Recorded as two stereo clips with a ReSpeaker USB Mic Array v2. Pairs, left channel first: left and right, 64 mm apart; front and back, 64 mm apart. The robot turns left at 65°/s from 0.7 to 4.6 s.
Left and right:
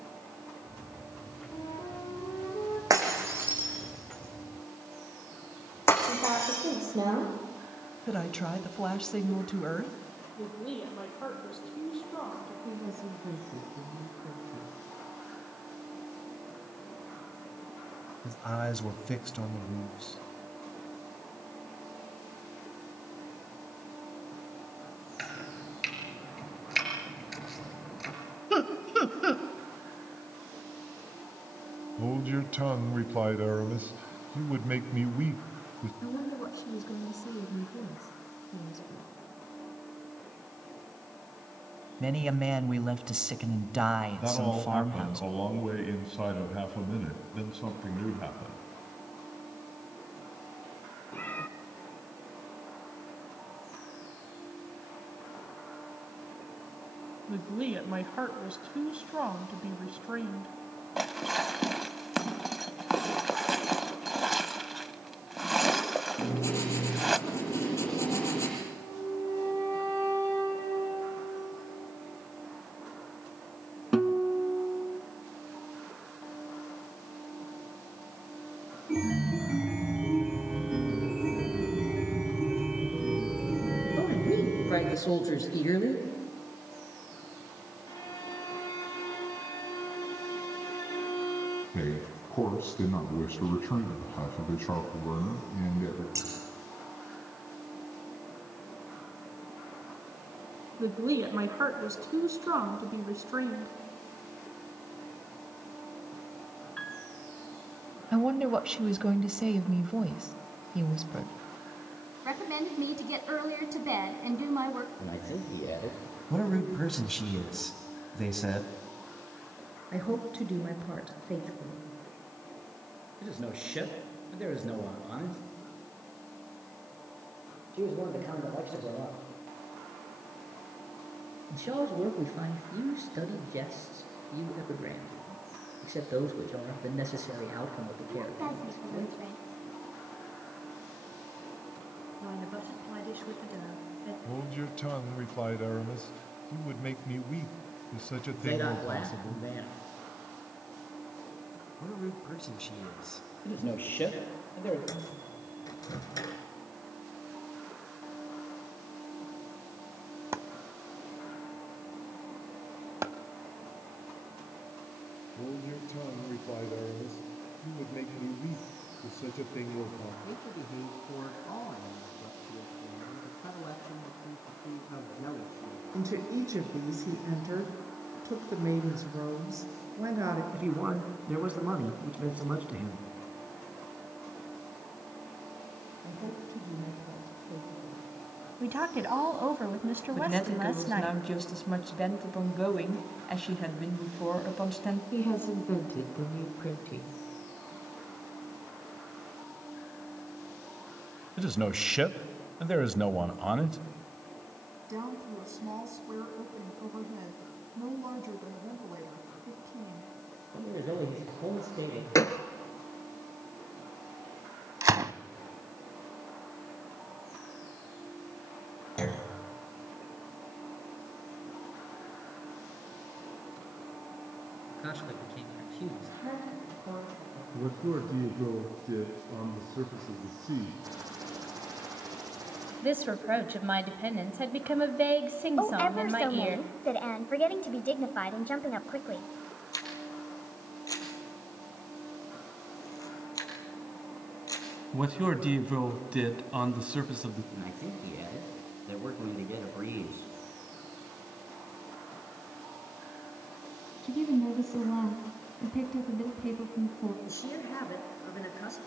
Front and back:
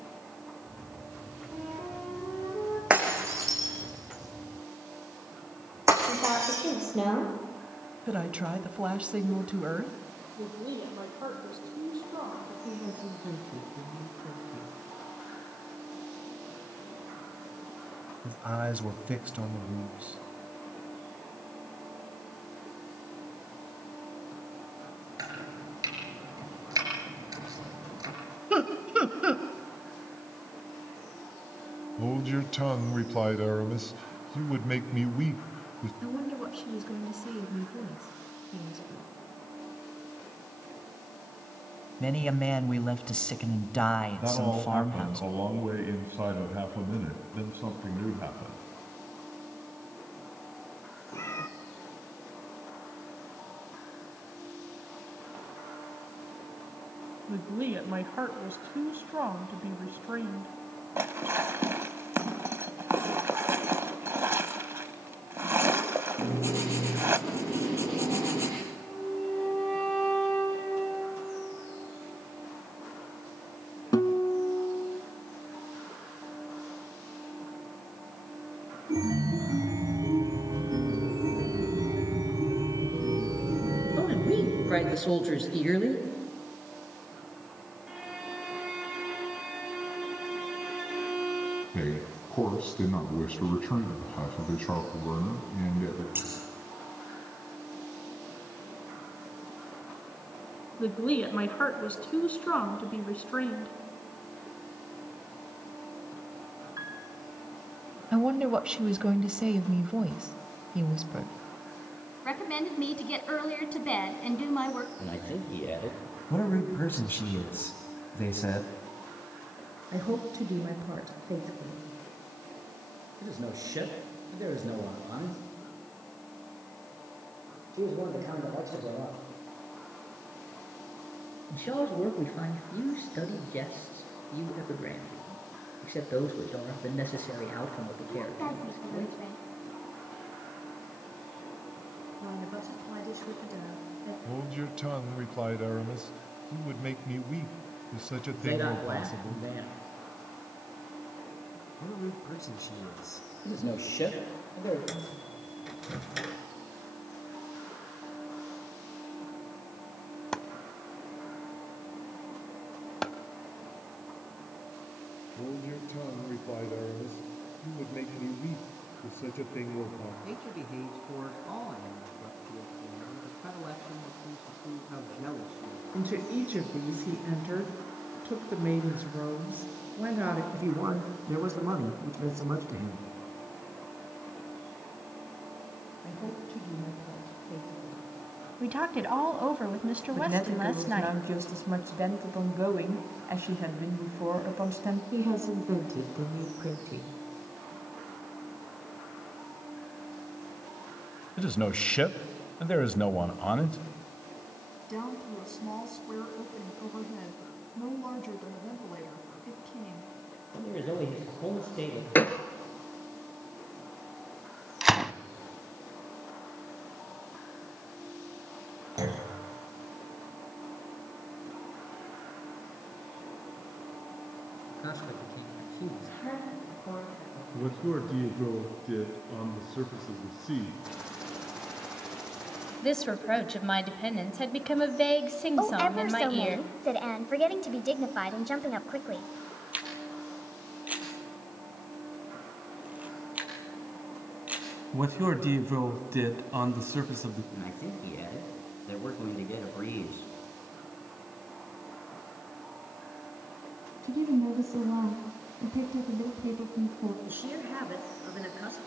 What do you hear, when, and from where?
1.5 s a flute: 110° left, 5 m; by 2.8 s 25° left, 5 m
2.9 s breaking glass: 110° right, 6.5 m; by 6.6 s 140° left, 6.5 m
6.1 s a woman speaking: 100° right, 7 m
8.1 s a woman speaking: 150° left, 1.6 m
10.4 s a woman speaking: 170° left, 7 m
12.6 s a woman speaking: 115° right, 2.5 m
18.2 s a man speaking: 155° left, 1.0 m
25.2 s chopping: straight behind, 5 m
28.5 s laughter: 175° right, 0.9 m
32.0 s a man speaking: 85° right, 1.0 m
36.0 s a woman speaking: 100° left, 3.5 m
42.0 s a man speaking: 35° right, 1.0 m
44.2 s a man speaking: 165° right, 1.9 m
51.1 s a cat meowing: 35° left, 1.2 m
57.3 s a woman speaking: 150° right, 1.1 m
61.0 s dishes clattering: 175° right, 1.1 m
66.2 s writing: 135° left, 8 m
68.6 s a flute: 80° right, 8.5 m
73.9 s a guitar: straight ahead, 1.2 m
78.9 s a chime: 170° right, 1.2 m
84.0 s a woman speaking: 80° left, 4 m
87.9 s a violin: 100° left, 3.5 m
91.7 s a man speaking: 65° left, 1.8 m
96.2 s scissors: 120° right, 4.5 m
100.8 s a woman speaking: 65° right, 2.5 m
106.8 s a piano: 165° left, 2.5 m
108.1 s a woman speaking: 140° right, 0.9 m
112.2 s a woman speaking: 65° right, 1.7 m
115.0 s a man speaking: 60° left, 5.5 m
116.3 s a man speaking: 10° left, 1.7 m
119.9 s a woman speaking: 160° right, 4 m
123.2 s a man speaking: 165° right, 4 m
127.7 s a man speaking: 150° right, 7 m
131.5 s a man speaking: 55° right, 4 m
138.1 s a woman speaking: 50° right, 2.5 m
142.2 s a woman speaking: 145° right, 3.5 m
144.2 s a man speaking: 125° left, 0.9 m
148.4 s a man speaking: 140° left, 3.5 m
151.8 s a man speaking: 10° left, 2.5 m
153.4 s a man speaking: 35° left, 5 m
154.9 s a microwave: 95° left, 2.5 m
160.3 s chopping: 80° right, 0.7 m
165.4 s a man speaking: 50° left, 4 m
170.2 s a man speaking: 105° left, 2 m
175.9 s a woman speaking: 120° right, 3.5 m
180.5 s a man speaking: 150° right, 3 m
186.0 s a woman speaking: 70° right, 5.5 m
188.6 s a woman speaking: 125° right, 1.2 m
190.1 s a woman speaking: 175° left, 2 m
195.1 s a woman speaking: 145° left, 2.5 m
201.4 s a man speaking: 20° right, 0.9 m
204.9 s a woman speaking: 80° right, 1.9 m
210.5 s a man speaking: 70° right, 5 m
212.2 s a gunshot: 60° left, 1.3 m
214.8 s a gunshot: 95° right, 0.5 m
219.0 s a clunk: 170° left, 3.5 m
224.7 s a man speaking: straight ahead, 4 m
226.0 s a woman speaking: 60° right, 6 m
227.5 s a man speaking: 95° right, 2.5 m
230.8 s typing on a keyboard: 100° right, 9 m
232.8 s a woman speaking: 75° right, 1.4 m
235.6 s a woman speaking: 90° left, 1.0 m
239.7 s a camera shutter: 115° left, 3.5 m
244.9 s a man speaking: 155° right, 1.4 m
247.5 s a man speaking: 45° right, 3 m
254.0 s a woman speaking: 175° left, 2.0 m
257.2 s a woman speaking: 125° left, 3.5 m